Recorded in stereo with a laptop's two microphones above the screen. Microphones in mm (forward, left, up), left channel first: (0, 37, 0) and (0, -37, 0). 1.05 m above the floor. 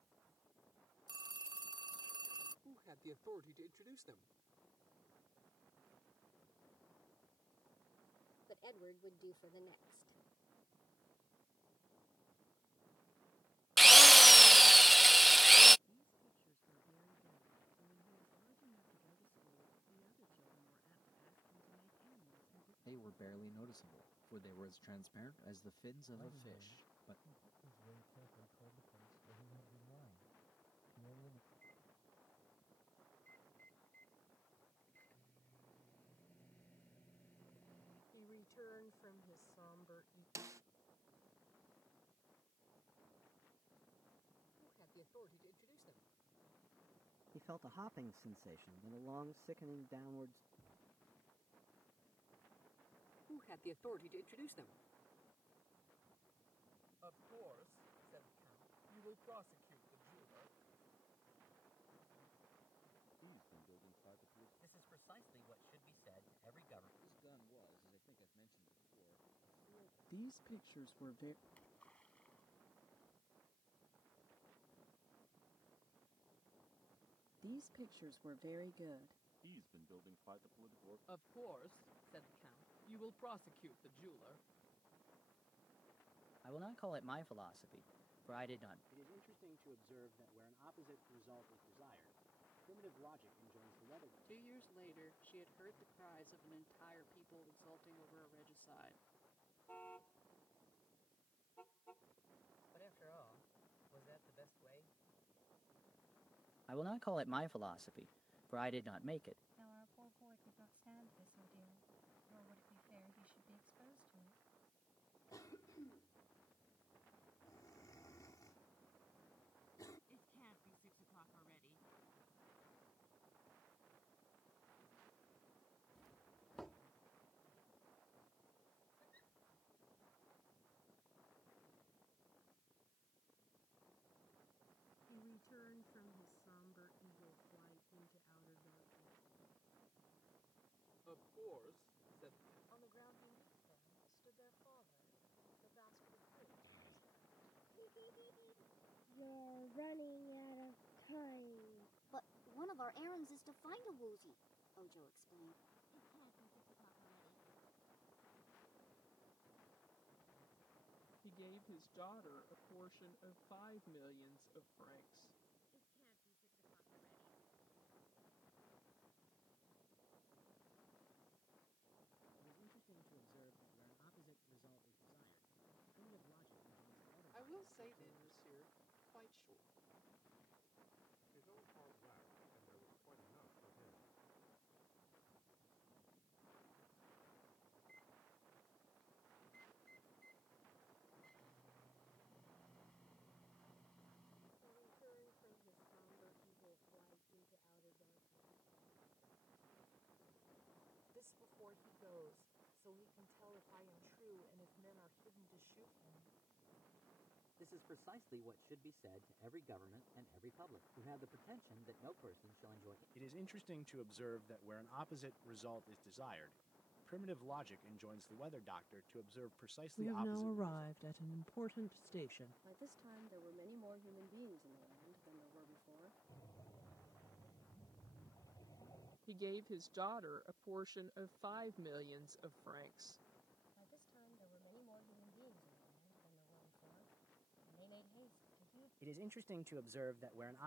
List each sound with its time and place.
1.1 s a phone ringing: 75° right (ahead or behind)
2.6 s a man speaking: 55° right (ahead or behind)
8.5 s a woman speaking: 85° left
13.8 s a drill: centre (ahead or behind)
15.9 s a woman speaking: 25° left (ahead or behind)
22.9 s a man speaking: 65° left (ahead or behind)
26.1 s a man speaking: 60° left (ahead or behind)
31.5 s a microwave: 25° left (ahead or behind)
38.1 s a woman speaking: 50° left (ahead or behind)
40.4 s a snare drum: 45° right (ahead or behind)
44.6 s a man speaking: 60° left (ahead or behind)
47.3 s a man speaking: 40° right (ahead or behind)
50.6 s a thud: 35° left (ahead or behind)
53.3 s a man speaking: 30° left (ahead or behind)
57.0 s a woman speaking: 35° right (ahead or behind)
63.2 s a man speaking: 65° left (ahead or behind)
64.6 s a man speaking: 25° left (ahead or behind)
67.0 s a man speaking: 65° left (ahead or behind)
70.1 s a woman speaking: 80° left
71.4 s a splash: 15° left (ahead or behind)
77.4 s a woman speaking: 70° right (ahead or behind)
79.4 s a man speaking: 65° right (ahead or behind)
81.1 s a woman speaking: 15° left (ahead or behind)
86.4 s a man speaking: 5° left (ahead or behind)
88.9 s a man speaking: 20° right (ahead or behind)
94.2 s a woman speaking: 25° left (ahead or behind)
99.7 s a car horn: 20° left (ahead or behind)
102.7 s a man speaking: 30° left (ahead or behind)
106.7 s a man speaking: 5° left (ahead or behind)
109.6 s a woman speaking: 15° right (ahead or behind)
115.3 s a cough: 55° left (ahead or behind)
120.1 s a woman speaking: 20° left (ahead or behind)
126.0 s a doorbell: 5° left (ahead or behind)
129.0 s a giggle: 20° left (ahead or behind)
135.1 s a woman speaking: 45° left (ahead or behind)
141.1 s a woman speaking: 5° left (ahead or behind)
142.7 s a woman speaking: 60° left (ahead or behind)
146.6 s a child speaking: 55° left (ahead or behind)
152.1 s a woman speaking: 70° left (ahead or behind)
155.9 s a woman speaking: 80° left
161.2 s a woman speaking: 70° left (ahead or behind)
165.7 s a woman speaking: 25° left (ahead or behind)
172.4 s a man speaking: 75° left (ahead or behind)
177.3 s a woman speaking: 5° left (ahead or behind)
181.3 s a man speaking: 40° left (ahead or behind)
187.8 s a microwave: 10° left (ahead or behind)
194.6 s a woman speaking: 50° left (ahead or behind)
201.1 s a woman speaking: 35° right (ahead or behind)
207.6 s a man speaking: 40° right (ahead or behind)
213.2 s a man speaking: 5° left (ahead or behind)
220.0 s a woman speaking: 35° left (ahead or behind)
222.6 s a woman speaking: 60° right (ahead or behind)
226.3 s breathing: 50° left (ahead or behind)
229.3 s a woman speaking: 65° right (ahead or behind)
233.8 s a woman speaking: 85° left
239.0 s a man speaking: 35° right (ahead or behind)